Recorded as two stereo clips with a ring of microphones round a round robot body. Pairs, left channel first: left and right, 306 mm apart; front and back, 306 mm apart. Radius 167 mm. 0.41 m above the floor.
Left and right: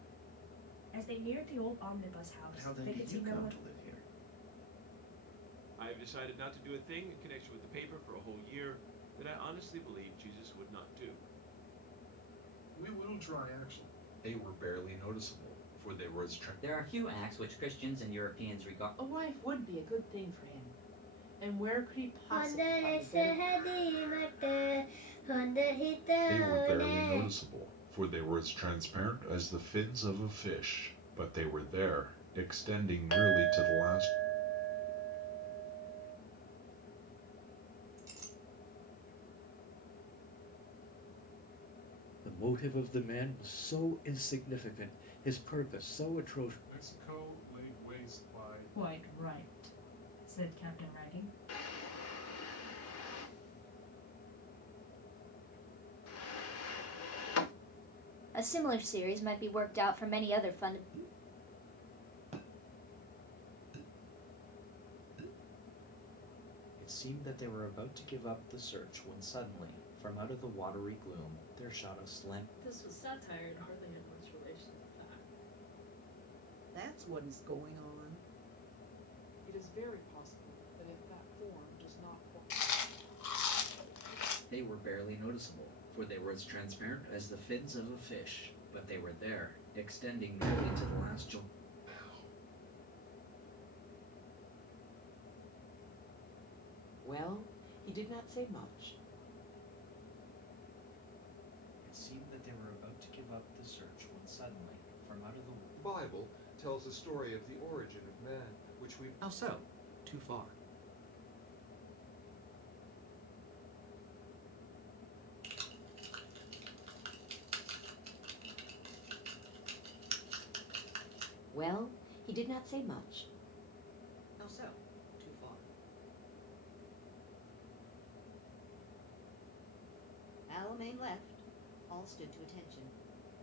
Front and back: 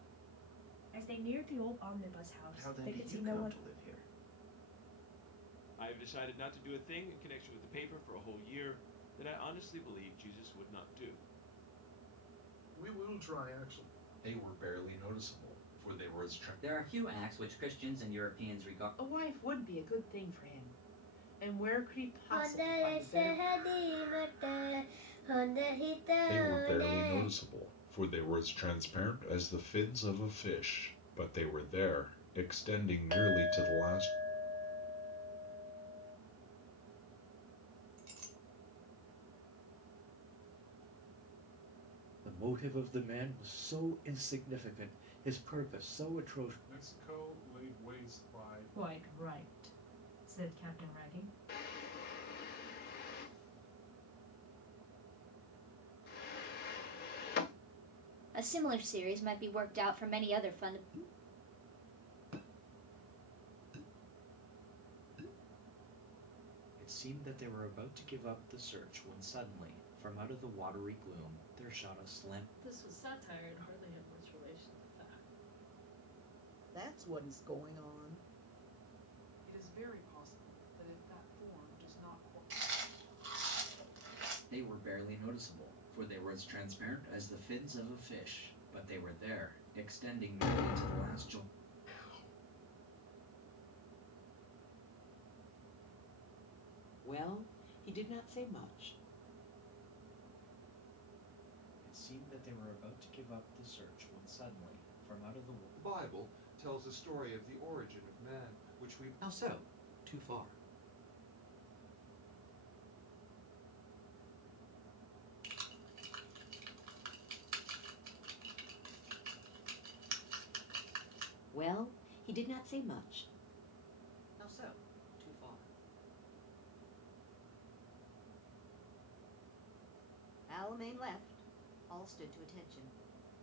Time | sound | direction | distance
0.9 | a woman speaking | 135° left | 3.5 m
2.5 | a man speaking | 135° left | 3 m
5.8 | a man speaking | 55° right | 0.9 m
12.8 | a man speaking | 145° left | 3.5 m
14.2 | a man speaking | 150° left | 3.5 m
16.6 | a man speaking | 145° left | 1.6 m
19.0 | a woman speaking | 25° left | 1.5 m
22.3 | singing | 155° left | 1.5 m
26.3 | a man speaking | 35° right | 1.0 m
33.1 | a clink | 120° left | 1.0 m
38.0 | a clink | 170° right | 2 m
42.2 | a man speaking | 130° left | 0.9 m
46.7 | a man speaking | 90° left | 2 m
48.8 | a woman speaking | 135° left | 3.5 m
51.5 | a drawer | 55° left | 0.5 m
58.3 | a woman speaking | 160° left | 0.9 m
60.9 | a pop | 160° right | 3 m
66.8 | a man speaking | 155° left | 1.1 m
72.6 | a woman speaking | 145° left | 3.5 m
76.7 | a woman speaking | 110° right | 0.8 m
79.5 | a woman speaking | 155° left | 1.5 m
82.5 | chewing | 120° left | 0.7 m
84.5 | a man speaking | 140° left | 3 m
90.4 | an explosion | 5° left | 0.9 m
91.9 | whispering | 20° right | 1.2 m
97.0 | a woman speaking | 35° left | 1.0 m
101.8 | a man speaking | 90° left | 2.5 m
105.8 | a woman speaking | 160° left | 1.8 m
109.2 | a man speaking | 125° right | 1.1 m
115.4 | keys jangling | 160° right | 1.6 m
121.5 | a woman speaking | 30° left | 0.8 m
124.4 | a man speaking | 120° left | 1.6 m
130.5 | a woman speaking | 85° left | 0.7 m